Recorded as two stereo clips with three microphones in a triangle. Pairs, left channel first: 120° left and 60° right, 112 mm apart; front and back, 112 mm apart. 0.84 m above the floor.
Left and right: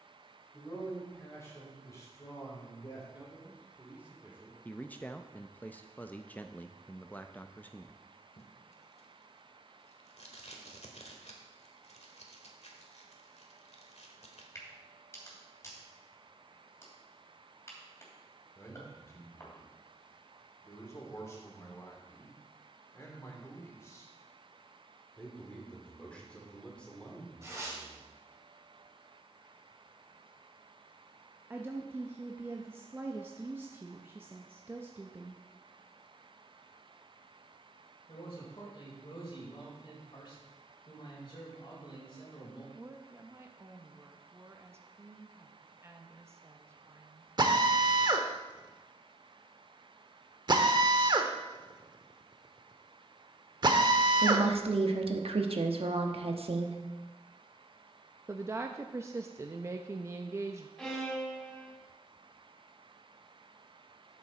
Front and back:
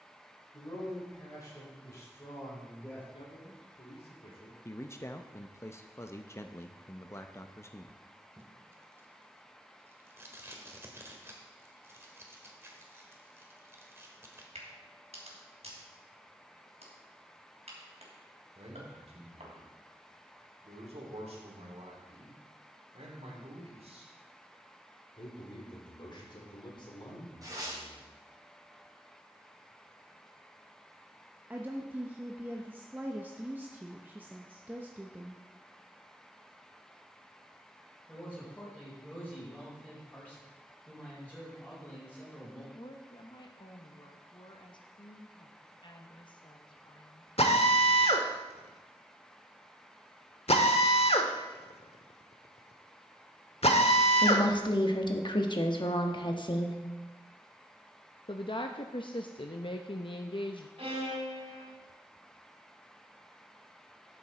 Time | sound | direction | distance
0.5 | a man speaking | 50° left | 5 m
3.1 | a man speaking | 15° left | 2.5 m
4.7 | a man speaking | 50° left | 0.5 m
8.4 | tape being pulled | 115° left | 1.5 m
14.6 | a crack | 175° right | 3 m
18.6 | a man speaking | straight behind | 2.5 m
25.2 | a man speaking | 40° left | 2.5 m
27.4 | tearing paper | 125° right | 3 m
31.5 | a woman speaking | 115° right | 0.8 m
38.1 | a man speaking | 75° left | 4.5 m
42.7 | a woman speaking | 5° right | 1.1 m
47.4 | a drill | 15° right | 1.0 m
54.2 | a woman speaking | 40° right | 1.1 m
58.3 | a woman speaking | 5° right | 0.6 m
60.8 | a violin | 150° right | 5 m